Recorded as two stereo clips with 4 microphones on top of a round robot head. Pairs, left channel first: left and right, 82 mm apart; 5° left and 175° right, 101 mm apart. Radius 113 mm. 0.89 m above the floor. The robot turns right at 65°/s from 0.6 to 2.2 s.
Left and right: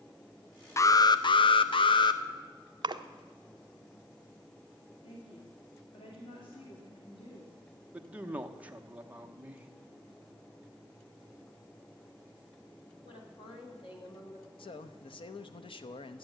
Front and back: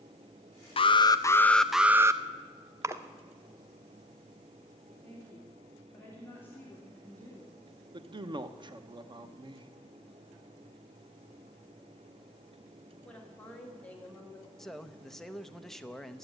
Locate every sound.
0.8 s an alarm: 30° left, 0.6 m; by 2.2 s 125° left, 0.6 m
2.8 s a splash: 115° right, 0.6 m
5.0 s a woman speaking: 75° left, 2.5 m
7.9 s a man speaking: 160° right, 0.9 m
13.0 s a woman speaking: 80° left, 2.5 m
14.6 s a man speaking: 90° left, 0.9 m